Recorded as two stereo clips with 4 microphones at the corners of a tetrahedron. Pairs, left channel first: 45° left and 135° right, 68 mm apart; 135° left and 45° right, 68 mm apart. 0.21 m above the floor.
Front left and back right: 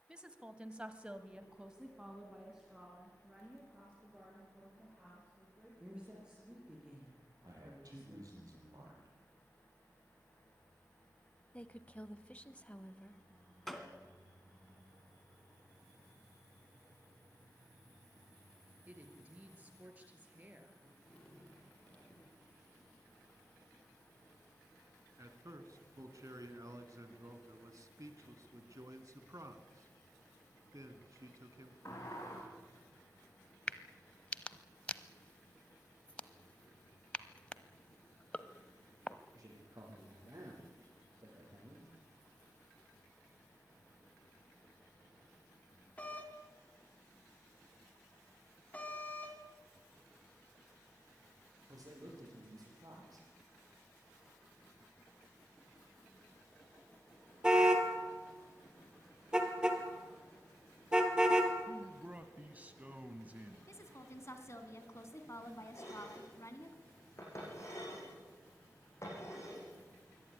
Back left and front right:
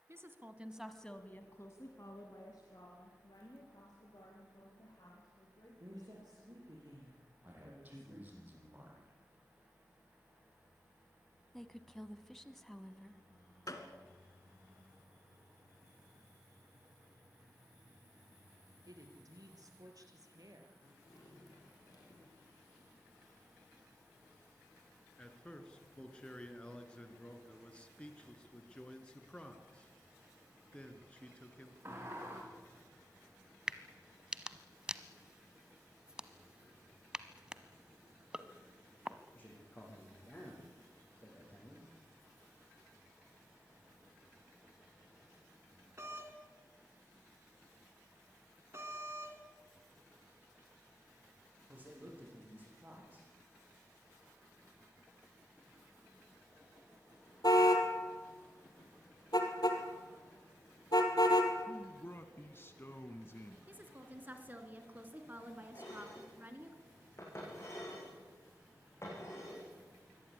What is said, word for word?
Missus Fulton saw Sylvia, closely followed by Estrada, running across the garden towards the house. There's that squeak again. I had two reasons in mind. They could kill the fishes, however. It indeed scorched his hair. At first, Pulcheria Alexandrovna was speechless with joy and surprise. Then she took him. Jose looked at him in surprise. Who brought these stones in? Missus Fulton saw Sylvia, closely followed by Estrada, running.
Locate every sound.
0.1 s a woman speaking: 65° right, 1.8 m; by 5.7 s 135° left, 7.5 m
5.8 s a woman speaking: 60° right, 5 m
7.4 s a man speaking: 105° right, 6.5 m
11.5 s a woman speaking: 60° left, 1.0 m
13.7 s a gunshot: 135° left, 2.5 m
18.9 s a woman speaking: 70° right, 4 m
21.1 s dripping: 115° left, 7 m
25.2 s a man speaking: 155° right, 2.5 m
31.9 s a sliding door: 5° left, 5.5 m
33.7 s a crack: 10° left, 1.0 m
39.3 s a man speaking: 155° right, 6.5 m
46.0 s a doorbell: 15° right, 3 m
51.7 s a man speaking: 110° right, 8 m
57.4 s a car horn: 145° left, 2.5 m
61.7 s a man speaking: 170° left, 1.4 m
63.7 s a woman speaking: 15° left, 2.5 m
65.8 s dishes clattering: 85° left, 9 m